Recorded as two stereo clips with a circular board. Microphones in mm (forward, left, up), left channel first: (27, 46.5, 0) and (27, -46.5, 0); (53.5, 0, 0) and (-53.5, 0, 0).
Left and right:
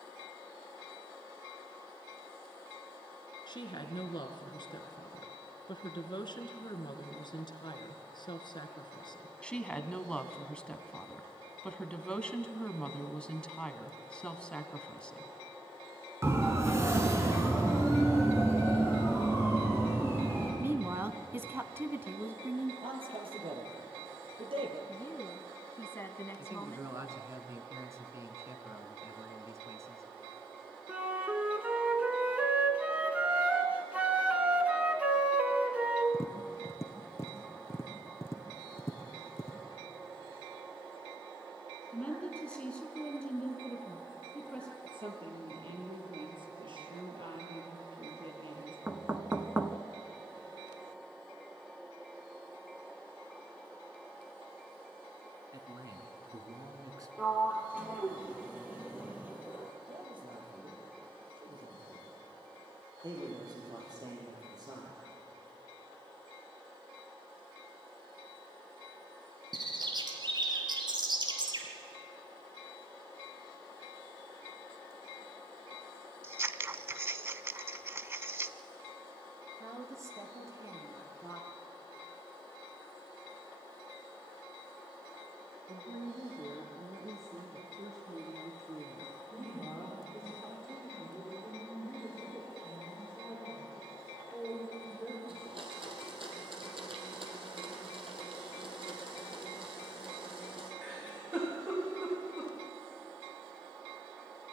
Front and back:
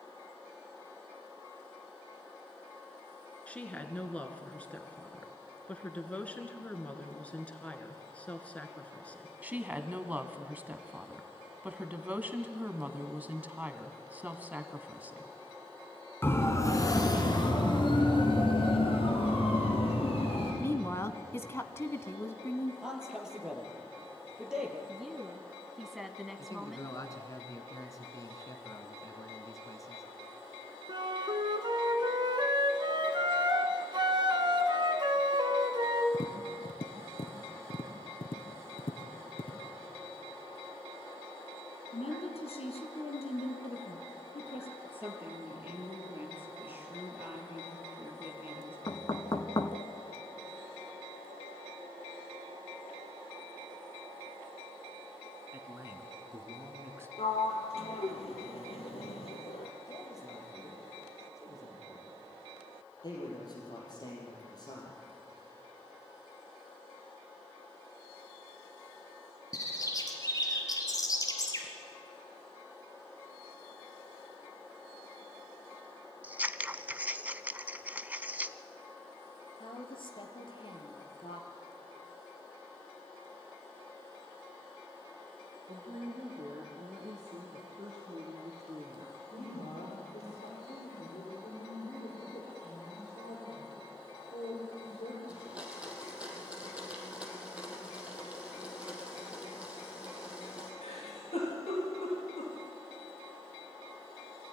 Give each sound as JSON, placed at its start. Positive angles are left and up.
{"t": 3.5, "sound": "a woman speaking", "azimuth_deg": 75, "distance_m": 2.0}
{"t": 9.4, "sound": "a woman speaking", "azimuth_deg": 145, "distance_m": 1.3}
{"t": 16.2, "sound": "a siren", "azimuth_deg": -55, "distance_m": 2.0}
{"t": 20.6, "sound": "a woman speaking", "azimuth_deg": -45, "distance_m": 1.2}
{"t": 22.8, "sound": "a man speaking", "azimuth_deg": -95, "distance_m": 4.5}
{"t": 24.9, "sound": "a woman speaking", "azimuth_deg": 95, "distance_m": 1.1}
{"t": 26.4, "sound": "a man speaking", "azimuth_deg": -45, "distance_m": 1.9}
{"t": 30.9, "sound": "a flute", "azimuth_deg": -160, "distance_m": 1.5}
{"t": 36.1, "sound": "tapping", "azimuth_deg": 30, "distance_m": 2.0}
{"t": 41.9, "sound": "a woman speaking", "azimuth_deg": 10, "distance_m": 5.0}
{"t": 44.9, "sound": "a woman speaking", "azimuth_deg": -110, "distance_m": 4.5}
{"t": 48.9, "sound": "knocking", "azimuth_deg": -30, "distance_m": 1.2}
{"t": 55.5, "sound": "a man speaking", "azimuth_deg": -125, "distance_m": 2.5}
{"t": 57.2, "sound": "a sliding door", "azimuth_deg": -20, "distance_m": 3.0}
{"t": 59.9, "sound": "a man speaking", "azimuth_deg": -60, "distance_m": 6.0}
{"t": 63.0, "sound": "a man speaking", "azimuth_deg": -50, "distance_m": 5.0}
{"t": 69.5, "sound": "a bird", "azimuth_deg": -55, "distance_m": 3.0}
{"t": 76.2, "sound": "scissors", "azimuth_deg": -120, "distance_m": 0.6}
{"t": 79.6, "sound": "a woman speaking", "azimuth_deg": -35, "distance_m": 3.5}
{"t": 85.7, "sound": "a woman speaking", "azimuth_deg": -135, "distance_m": 3.0}
{"t": 89.3, "sound": "a woman speaking", "azimuth_deg": -10, "distance_m": 7.5}
{"t": 95.3, "sound": "a blender", "azimuth_deg": -100, "distance_m": 4.0}
{"t": 100.8, "sound": "a giggle", "azimuth_deg": -20, "distance_m": 9.5}